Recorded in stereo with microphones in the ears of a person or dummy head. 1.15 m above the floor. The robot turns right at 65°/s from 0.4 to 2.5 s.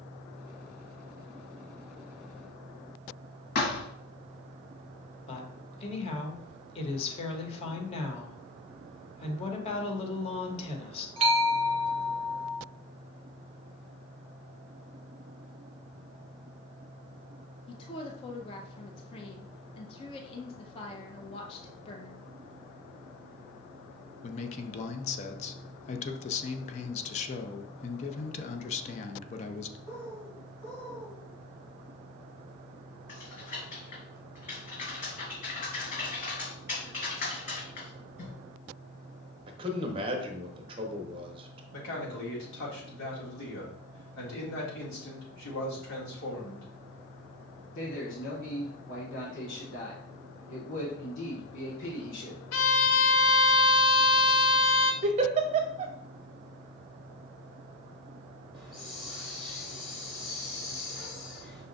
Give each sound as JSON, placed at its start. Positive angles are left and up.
{"t": 3.5, "sound": "a thud", "side_deg": 50, "distance_m": 1.8}
{"t": 5.3, "sound": "a woman speaking", "side_deg": 35, "distance_m": 1.0}
{"t": 11.2, "sound": "a bell", "side_deg": -25, "distance_m": 0.6}
{"t": 17.7, "sound": "a woman speaking", "side_deg": 30, "distance_m": 0.5}
{"t": 24.2, "sound": "a man speaking", "side_deg": 35, "distance_m": 0.5}
{"t": 29.9, "sound": "a bird", "side_deg": 50, "distance_m": 2.0}
{"t": 33.1, "sound": "typing on a keyboard", "side_deg": 45, "distance_m": 2.5}
{"t": 39.5, "sound": "a man speaking", "side_deg": -25, "distance_m": 0.7}
{"t": 41.7, "sound": "a man speaking", "side_deg": 70, "distance_m": 1.9}
{"t": 47.8, "sound": "a man speaking", "side_deg": 60, "distance_m": 1.0}
{"t": 52.5, "sound": "a violin", "side_deg": 75, "distance_m": 0.6}
{"t": 55.0, "sound": "a giggle", "side_deg": -40, "distance_m": 0.6}
{"t": 58.5, "sound": "a hiss", "side_deg": 0, "distance_m": 1.1}